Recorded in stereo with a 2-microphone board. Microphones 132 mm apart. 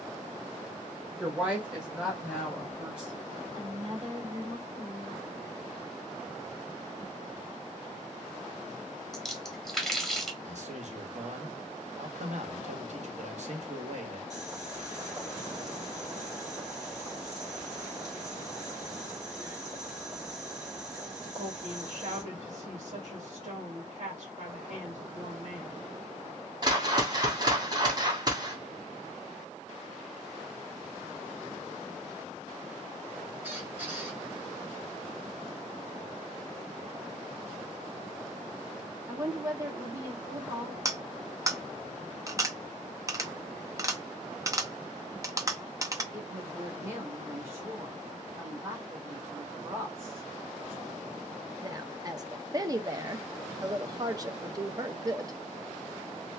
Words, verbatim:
Your wife is not now a person. Another little fool. As soon as you're gone, I'll come out and tell the teacher that I've sent you away now. Tolkien shouted to see such a stone cast by the hands of one man. I wonder whether it will be a good haul. It would hurt him, I'm sure, and that would make him cross. Now, as for Finny there, a little hardship would do her good.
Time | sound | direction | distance
1.2 | a woman speaking | 10° right (ahead or behind) | 1.1 m
3.5 | a woman speaking | 35° right (ahead or behind) | 2 m
9.1 | a splash | centre (ahead or behind) | 1.3 m
10.4 | a man speaking | 60° right (ahead or behind) | 1.2 m
14.3 | boiling | 25° right (ahead or behind) | 2.5 m
21.2 | a woman speaking | 50° right (ahead or behind) | 1.7 m
26.6 | a whoosh | 30° right (ahead or behind) | 1.8 m
33.4 | a squeak | 15° right (ahead or behind) | 1.9 m
39.1 | a woman speaking | 25° right (ahead or behind) | 2 m
40.9 | cutlery clinking | 25° right (ahead or behind) | 0.6 m
46.1 | a woman speaking | 20° right (ahead or behind) | 1.7 m
51.6 | a woman speaking | 30° right (ahead or behind) | 0.6 m